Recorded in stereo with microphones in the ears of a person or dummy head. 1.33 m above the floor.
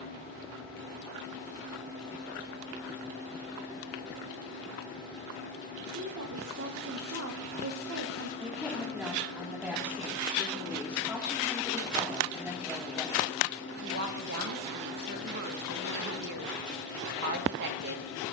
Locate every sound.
5.9 s a woman speaking: 75° right (ahead or behind), 1.7 m
8.4 s a woman speaking: 5° right (ahead or behind), 2.5 m
13.8 s a woman speaking: 55° right (ahead or behind), 1.9 m